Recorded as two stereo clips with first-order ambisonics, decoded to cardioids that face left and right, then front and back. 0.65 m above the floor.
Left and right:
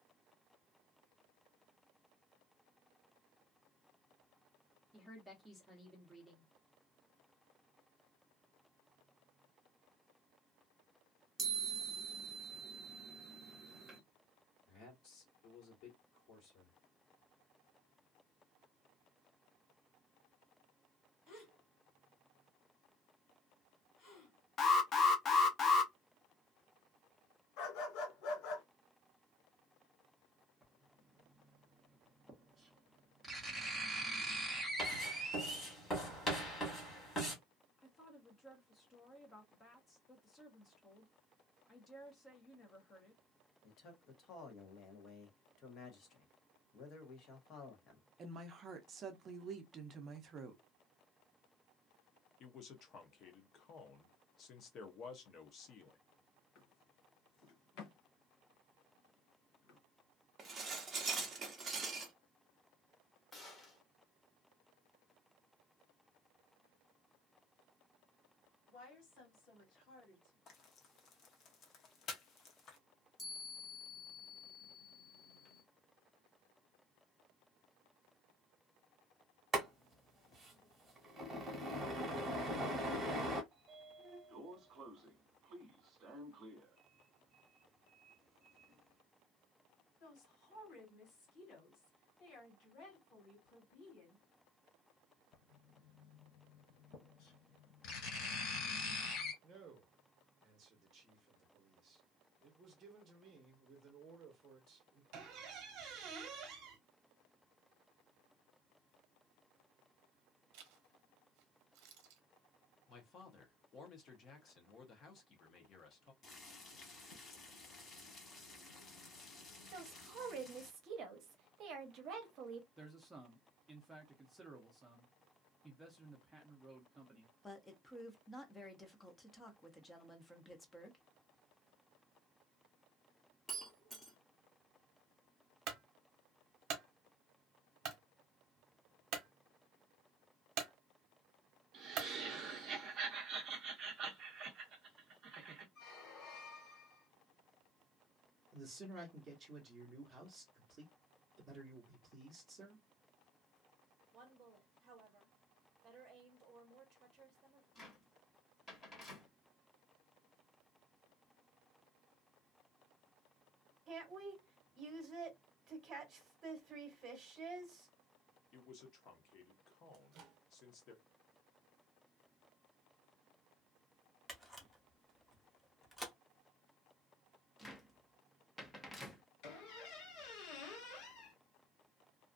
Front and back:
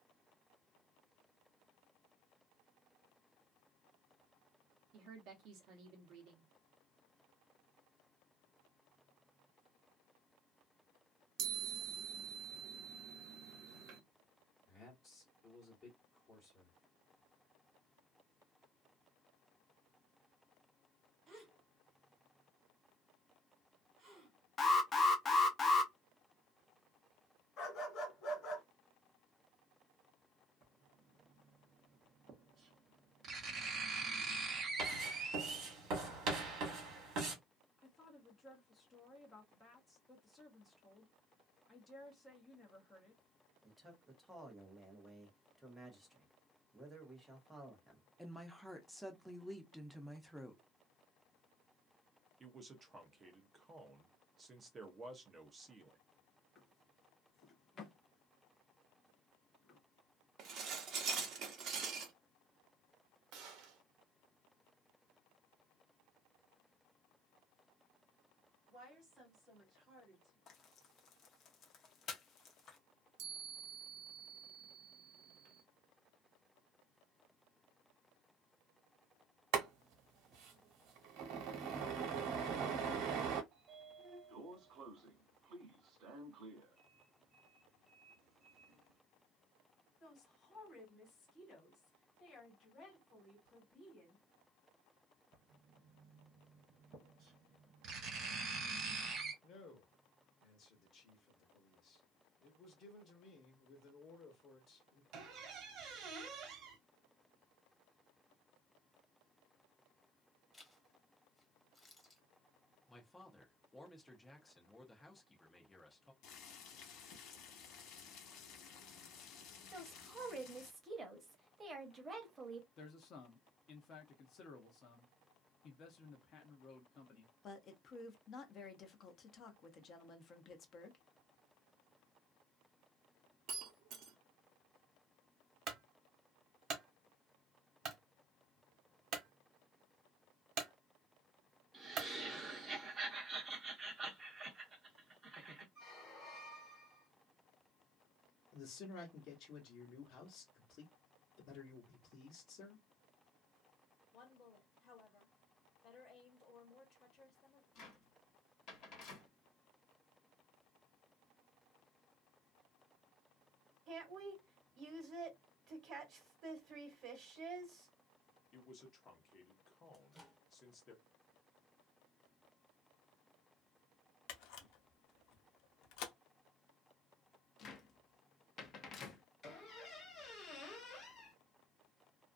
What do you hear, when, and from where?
4.9 s a woman speaking: 175° left, 0.9 m
11.4 s a chime: 165° right, 1.0 m
14.7 s a man speaking: 60° left, 1.6 m
21.3 s a gasp: 135° left, 1.8 m
24.6 s an alarm: 50° left, 0.5 m
27.6 s a dog barking: 60° left, 1.6 m
30.6 s writing: 160° right, 0.8 m
34.8 s writing: 165° left, 1.3 m
37.8 s a woman speaking: 55° left, 0.9 m
43.6 s a man speaking: 100° left, 0.9 m
48.2 s a woman speaking: 85° right, 0.5 m
52.4 s a man speaking: 120° left, 0.6 m
56.5 s a drawer: 65° left, 0.8 m
60.4 s dishes clattering: 150° right, 0.7 m
63.3 s a gunshot: 160° left, 0.9 m
68.7 s a woman speaking: 120° left, 1.7 m
70.5 s frying: 45° left, 0.7 m
73.2 s a chime: 175° left, 0.9 m
79.5 s boiling: 165° right, 0.9 m
83.5 s a sliding door: 140° right, 0.7 m
90.0 s a woman speaking: 60° left, 1.7 m
95.3 s writing: 130° left, 1.6 m
99.4 s a man speaking: 30° right, 0.8 m
105.1 s a squeak: 135° right, 0.8 m
110.5 s a zipper: 80° right, 0.6 m
112.9 s a man speaking: 70° left, 0.7 m
116.2 s boiling: 25° left, 0.9 m
119.7 s a woman speaking: 110° right, 0.8 m
122.8 s a man speaking: 15° right, 0.6 m
127.4 s a woman speaking: 10° left, 0.5 m
133.5 s breaking glass: 175° right, 0.8 m
135.7 s a clunk: 130° right, 0.8 m
141.7 s laughter: 115° right, 0.6 m
145.8 s a squeak: 55° left, 1.6 m
148.5 s a man speaking: 35° right, 1.2 m
154.1 s a woman speaking: 45° right, 0.8 m
157.8 s a cupboard door: 20° left, 1.3 m
163.9 s a woman speaking: 150° right, 1.1 m
168.5 s a man speaking: 55° left, 0.9 m
169.9 s a microwave: 90° right, 0.6 m
174.3 s a camera shutter: straight ahead, 0.6 m
177.6 s a cupboard door: 10° left, 0.5 m
179.4 s a squeak: 70° left, 1.3 m